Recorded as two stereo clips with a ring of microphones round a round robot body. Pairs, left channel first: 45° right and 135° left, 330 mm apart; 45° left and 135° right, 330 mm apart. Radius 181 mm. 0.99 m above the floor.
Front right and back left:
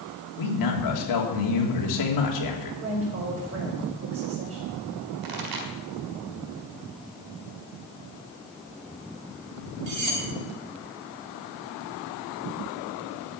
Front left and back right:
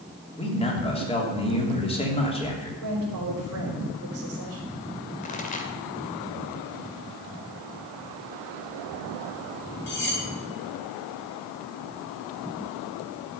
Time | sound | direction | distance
0.4 | a man speaking | 25° right | 3 m
2.8 | a woman speaking | 175° right | 3.5 m
5.2 | a pop | 110° left | 1.7 m
9.9 | cutlery clinking | 105° left | 3.5 m